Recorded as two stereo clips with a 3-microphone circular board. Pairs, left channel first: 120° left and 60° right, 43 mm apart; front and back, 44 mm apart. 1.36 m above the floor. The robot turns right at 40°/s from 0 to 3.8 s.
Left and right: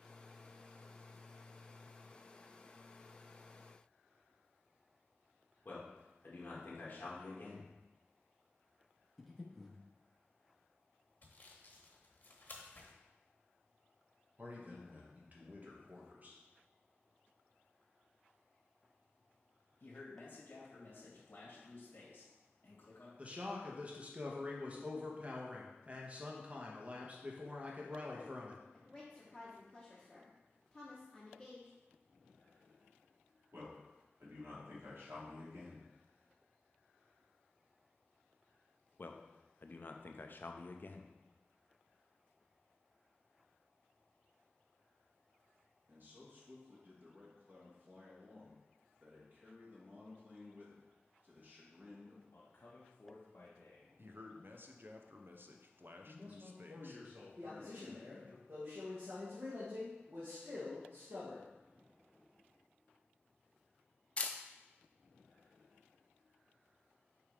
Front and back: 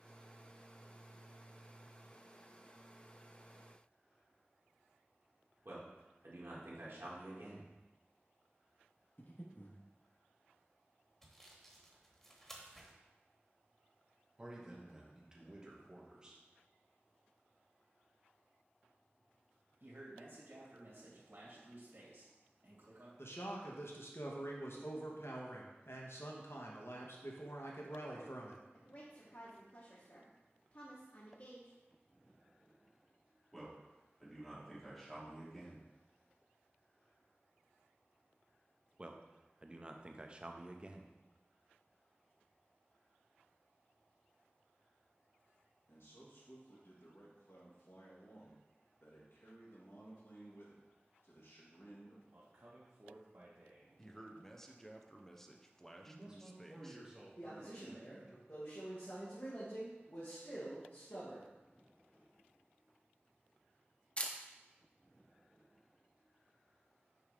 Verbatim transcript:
Well, I do not think I shall be again. Marty then went into winter quarters. He heard message after message flash through space and click on. The shock of this discovery was overpowering, and some time elapsed before I could rally from it. Great surprise and pleasure, sir. Thomas, I'm engaged. Well, I do not think I shall be again. Well, I do not think I shall be again. And so swiftly did the red cloud fly along that it carried the monoplane with it, to the chagrin of coming forth by day. He heard message after message flash through space. The opposition there, though showing signs of relenting, was still stubborn.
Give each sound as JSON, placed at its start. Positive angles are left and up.
{"t": 5.7, "sound": "a man speaking", "azimuth_deg": 160, "distance_m": 1.9}
{"t": 9.2, "sound": "breathing", "azimuth_deg": 25, "distance_m": 0.8}
{"t": 11.2, "sound": "sawing", "azimuth_deg": 80, "distance_m": 1.1}
{"t": 14.4, "sound": "a man speaking", "azimuth_deg": -110, "distance_m": 1.4}
{"t": 19.8, "sound": "a man speaking", "azimuth_deg": 160, "distance_m": 2.5}
{"t": 23.2, "sound": "a man speaking", "azimuth_deg": -5, "distance_m": 0.9}
{"t": 28.7, "sound": "a woman speaking", "azimuth_deg": 25, "distance_m": 1.0}
{"t": 33.5, "sound": "a man speaking", "azimuth_deg": -85, "distance_m": 2.5}
{"t": 39.0, "sound": "a man speaking", "azimuth_deg": 125, "distance_m": 0.6}
{"t": 45.9, "sound": "a man speaking", "azimuth_deg": -15, "distance_m": 1.6}
{"t": 52.3, "sound": "a man speaking", "azimuth_deg": 150, "distance_m": 1.0}
{"t": 54.0, "sound": "a man speaking", "azimuth_deg": -80, "distance_m": 0.6}
{"t": 56.0, "sound": "a man speaking", "azimuth_deg": -105, "distance_m": 2.0}
{"t": 57.4, "sound": "a man speaking", "azimuth_deg": -35, "distance_m": 1.6}
{"t": 64.2, "sound": "a camera shutter", "azimuth_deg": 60, "distance_m": 0.7}